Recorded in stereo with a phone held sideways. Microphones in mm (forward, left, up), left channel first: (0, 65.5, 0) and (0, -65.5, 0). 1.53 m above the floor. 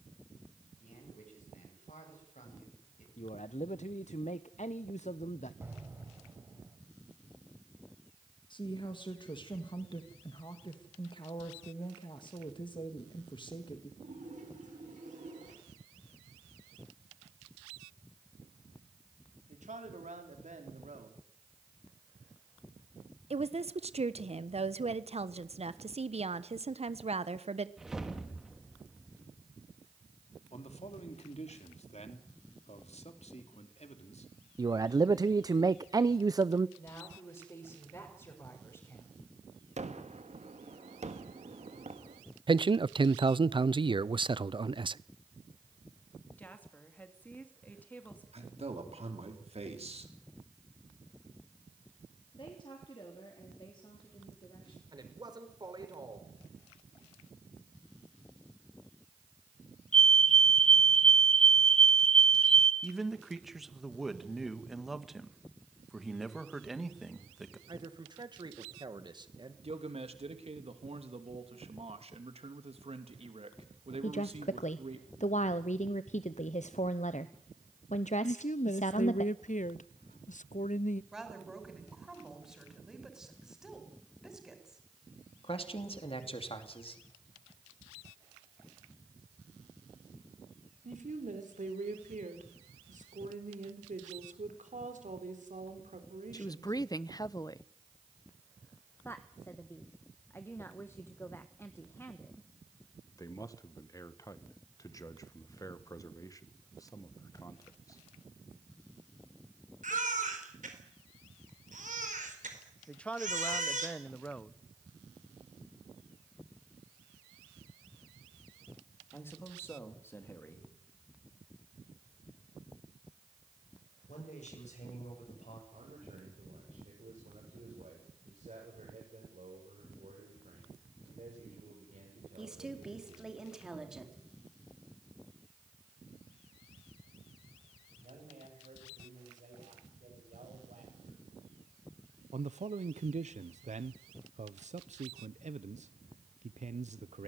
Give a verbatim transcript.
and which is then farthest from you. You are at liberty to make any use of them that... See how Sir Tristram hunteth and hawketh and cowereth in that castle with his lady, and forsaketh it. They trotted around a bend in the road. It was this which drew to him those who had intelligence enough to see beyond his sometimes rather forbidden... On the following conditions, then, of subsequent evidence... You are at liberty to make any use of them... Now he was facing that survivor's camp. Pension of ten thousand pounds a year was settled on Essex. Jasper had seized a tablespoon. I fell upon my face. They talked it over and they sauntered in his direction. And it wasn't folly at all. Even the creatures of the wood knew and loved him, for he never heard anything that either from treachery or cowardice. And Gilgamesh dedicated the horns of the bull to Shamash and returned with his friend to Erech, where they he were dressed quickly, great... the while reading repeatedly his foreign letter. When dressed, he sat on the bed. Reappeared, escorting the rather broken and crumbled, certainly, but still biscuits. Questions and exercises. In a few minutes, they reappeared, escorting the individuals who had caused all these solemn preparations. She was breathing heavily. But, said the beast, I do not wish you to go back empty-handed. They must have been airtight, to judge from the fair preservation of some of their contents. They trotted around a bend in the road. I suppose so, said Harry. One day she was hanging over the pond. On returning from lunch, Nicholas went up to his wife, who sat with her head bent low over her embroidered frame, and as usual began to tell He's too beastly intelligent. On the following conditions, then, of subsequent evidence depends the correct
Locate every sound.
0.8 s a man speaking: 80° left, 8.5 m
3.2 s a man speaking: 65° left (ahead or behind), 0.7 m
5.6 s an explosion: 20° right (ahead or behind), 3.5 m
8.5 s a woman speaking: 40° left (ahead or behind), 1.7 m
14.0 s a splash: 85° right, 7.5 m
19.5 s a man speaking: 75° right (ahead or behind), 4 m
23.3 s a woman speaking: 55° right (ahead or behind), 1.1 m
27.8 s a whoosh: 5° right (ahead or behind), 3 m
30.5 s a man speaking: 60° left (ahead or behind), 3 m
34.6 s a man speaking: 30° right (ahead or behind), 0.5 m
36.8 s a woman speaking: 25° left (ahead or behind), 5 m
39.8 s a gunshot: 65° right (ahead or behind), 1.6 m
42.5 s a man speaking: 40° right (ahead or behind), 0.6 m
46.4 s a woman speaking: 15° left (ahead or behind), 3 m
48.3 s a man speaking: 55° right (ahead or behind), 4 m
52.3 s a woman speaking: 40° left (ahead or behind), 4 m
54.9 s a man speaking: 35° right (ahead or behind), 5 m
59.9 s a fire alarm: 80° left, 2.5 m
62.8 s a man speaking: centre (ahead or behind), 1.7 m
67.7 s a man speaking: 35° right (ahead or behind), 2 m
69.6 s a man speaking: 55° right (ahead or behind), 3 m
74.0 s a woman speaking: 70° left (ahead or behind), 0.8 m
78.2 s a woman speaking: 80° left, 0.5 m
81.1 s a woman speaking: 5° right (ahead or behind), 6 m
85.4 s a man speaking: 45° left (ahead or behind), 3 m
90.8 s a woman speaking: 75° right (ahead or behind), 4 m
96.3 s a woman speaking: 30° left (ahead or behind), 0.6 m
99.0 s a woman speaking: 20° left (ahead or behind), 1.2 m
103.1 s a man speaking: 30° left (ahead or behind), 1.6 m
109.8 s a baby crying: 85° right, 4.5 m
112.9 s a man speaking: 10° left (ahead or behind), 0.9 m
119.1 s a man speaking: 20° left (ahead or behind), 3 m
124.1 s a man speaking: 65° left (ahead or behind), 9 m
125.7 s a man speaking: 70° right (ahead or behind), 7.5 m
132.4 s a woman speaking: 5° right (ahead or behind), 4 m
138.0 s a man speaking: 80° right, 9 m
142.3 s a man speaking: 65° right (ahead or behind), 0.6 m